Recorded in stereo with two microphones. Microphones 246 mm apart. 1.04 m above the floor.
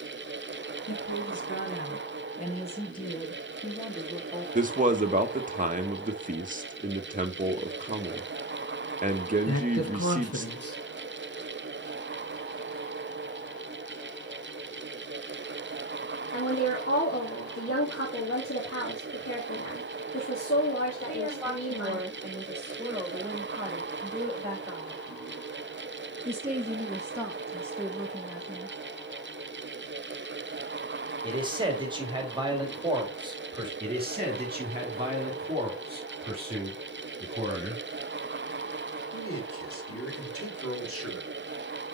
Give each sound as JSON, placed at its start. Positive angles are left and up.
{"t": 0.9, "sound": "a woman speaking", "side_deg": 60, "distance_m": 1.9}
{"t": 4.5, "sound": "a man speaking", "side_deg": -35, "distance_m": 0.9}
{"t": 9.5, "sound": "a man speaking", "side_deg": 70, "distance_m": 1.4}
{"t": 16.3, "sound": "a woman speaking", "side_deg": 55, "distance_m": 2.0}
{"t": 21.0, "sound": "a woman speaking", "side_deg": -10, "distance_m": 4.0}
{"t": 26.2, "sound": "a woman speaking", "side_deg": -10, "distance_m": 1.1}
{"t": 31.2, "sound": "a man speaking", "side_deg": -20, "distance_m": 1.9}
{"t": 33.8, "sound": "a man speaking", "side_deg": -20, "distance_m": 3.0}
{"t": 39.1, "sound": "a man speaking", "side_deg": 65, "distance_m": 1.9}